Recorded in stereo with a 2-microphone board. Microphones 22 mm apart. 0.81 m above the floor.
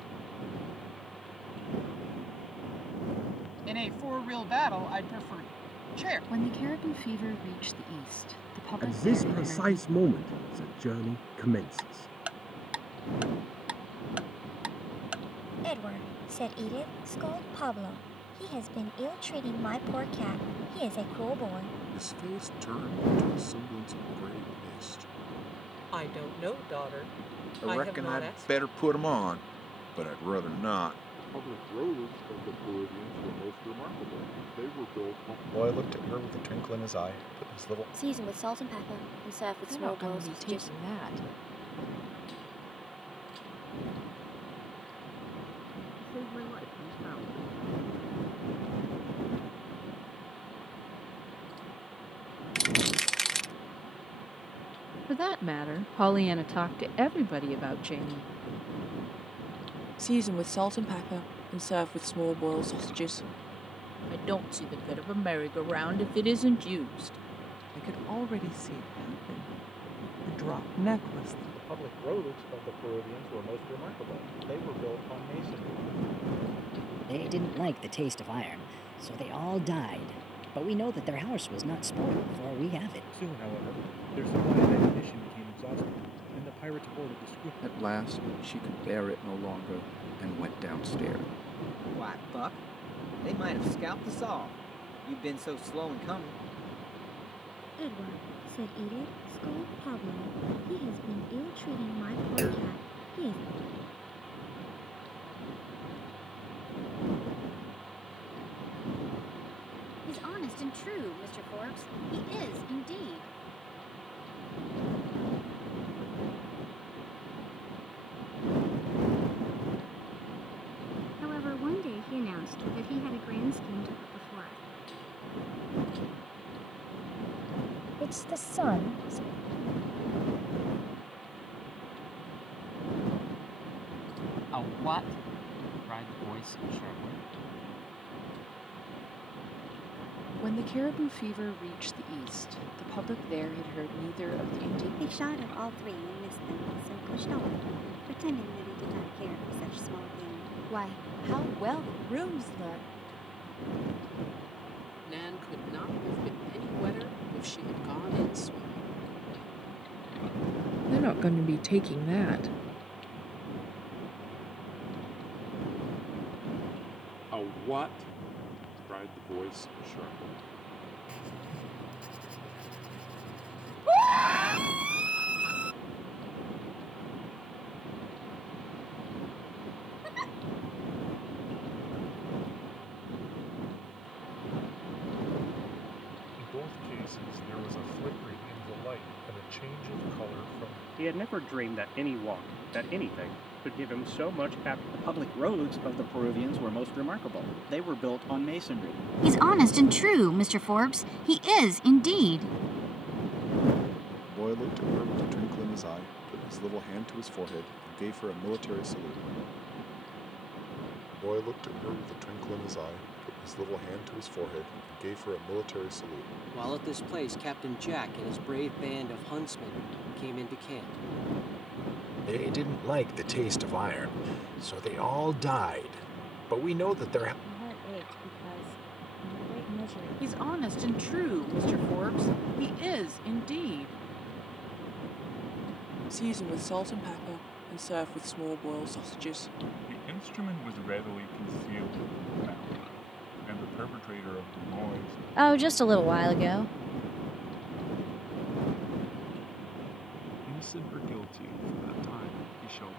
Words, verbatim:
In a four-wheel battle, I'd prefer chair. When the caribou fever reached the east, the public... At this precise moment, the journey commences. Edward, said Edith, scold Pablo. He has been ill-treating my poor cat. He is a cruel boy. His face turned into a semblance of gray mist. I don't know, daughter. I, I reckon I'd asked. better put him on, but I'd rather not. Public roads of the Peruvians were most remarkable. They were built on... The boy looked at her with a twinkle in his eye, put his little... Seasoned with salt and pepper, and served with small bowls of juice. That. Saved my life in this town. For that matter, Pollyanna talked to everybody about Jamie. Seasoned with salt and pepper, and served with small boiled sausages. I don't see the good of a merry-go-round if it isn't used. I could already see it happen. The drop necklace. The public roads of the Peruvians were most remarkable. They were built on masonry. They didn't like the taste of iron, so they all died. But we know that their house was not spoiled before we have it. Soon, however, their supply of ammunition became exhausted, and the pirates boarded the schooner. At last, she could bear it no longer, and went downstairs. Why, Buck, they might have scalped us all. You've been so slow in coming. Edward, said Edith, scold Pablo. He has been ill-treating my poor cat. He is... He's honest and true, Mister Forbes. He is, indeed. However, one day he announced that he had a grand scheme to put before us. It's the sun. A what? cried the voice sharply. When the caribou fever reached the east, the public there had heard neither of the Indian... They shot at all three and missed them, so pushed on, pretending that he did not care for such small game. Why, how well the rooms look! Nan could not have been any wetter if she had gone in swimming. They're not going to be taking that. A what? cried the voice sharply. In both cases, there was a flickering in the light and a change of color from... He had never dreamed that any walk, that anything, could give him so much happiness. The public roads of the Peruvians were most remarkable. They were built on masonry. He's honest and true, Mister Forbes. He is, indeed. The boy looked at her with a twinkle in his eye, put his little hand to his forehead, and gave her a military salute. The boy looked at her with a twinkle in his eye, put his little hand to his forehead, and gave her a military salute. While at this place, Captain Jack and his brave band of huntsmen came into camp. They didn't like the taste of iron, so they all died. But we know that their heart ached because, in great measure... He's honest and true, Mister Forbes. He is, indeed. Seasoned with salt and pepper, and served with small boiled sausages. The instrument was readily concealed in the background, and the perpetrator of the noise... Oh, just a little while ago. Innocent or guilty, from that time, he shall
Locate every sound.
3.7 s a woman speaking: 40° right (ahead or behind)
6.3 s a woman speaking: 80° left
8.8 s a man speaking: 15° left (ahead or behind)
11.8 s ticking: 80° right
15.6 s a woman speaking: 35° left (ahead or behind)
21.9 s a man speaking: 25° right (ahead or behind)
25.9 s a woman speaking: 10° left (ahead or behind)
27.6 s a man speaking: 40° left (ahead or behind)
31.2 s a man speaking: 35° right (ahead or behind)
35.5 s a man speaking: 65° left (ahead or behind)
37.9 s a woman speaking: 60° right (ahead or behind)
39.7 s a woman speaking: 15° left (ahead or behind)
46.0 s a man speaking: 85° left
52.5 s a rattle: 20° left (ahead or behind)
55.1 s a woman speaking: 55° right (ahead or behind)
60.0 s a woman speaking: 30° left (ahead or behind)
64.1 s a woman speaking: 35° right (ahead or behind)
67.8 s a woman speaking: 35° left (ahead or behind)
71.5 s a man speaking: 45° right (ahead or behind)
77.1 s a man speaking: centre (ahead or behind)
83.1 s a man speaking: 80° left
87.6 s a man speaking: 20° left (ahead or behind)
92.0 s a man speaking: 30° right (ahead or behind)
97.8 s a woman speaking: 75° left (ahead or behind)
102.4 s a clunk: centre (ahead or behind)
110.1 s a woman speaking: 55° left (ahead or behind)
121.2 s a woman speaking: 50° right (ahead or behind)
128.0 s a woman speaking: 10° right (ahead or behind)
134.5 s a man speaking: 70° left (ahead or behind)
140.4 s a woman speaking: 50° left (ahead or behind)
145.0 s a woman speaking: 75° right (ahead or behind)
150.7 s a woman speaking: 25° right (ahead or behind)
155.1 s a woman speaking: 10° right (ahead or behind)
160.9 s a woman speaking: 35° right (ahead or behind)
167.3 s a man speaking: 25° left (ahead or behind)
171.1 s writing: 65° right (ahead or behind)
173.9 s a scream: 75° right (ahead or behind)
180.0 s a giggle: 15° right (ahead or behind)
186.4 s a man speaking: 75° left (ahead or behind)
191.0 s a man speaking: 60° right (ahead or behind)
194.9 s a man speaking: 25° right (ahead or behind)
199.2 s a woman speaking: 40° right (ahead or behind)
204.3 s a man speaking: 15° left (ahead or behind)
211.1 s a man speaking: 15° right (ahead or behind)
216.5 s a man speaking: 20° left (ahead or behind)
222.3 s a man speaking: 10° right (ahead or behind)
227.4 s a woman speaking: 5° left (ahead or behind)
230.2 s a woman speaking: 75° right (ahead or behind)
236.1 s a woman speaking: 15° left (ahead or behind)
239.9 s a man speaking: 55° left (ahead or behind)
245.4 s a woman speaking: 10° left (ahead or behind)
250.5 s a man speaking: 85° left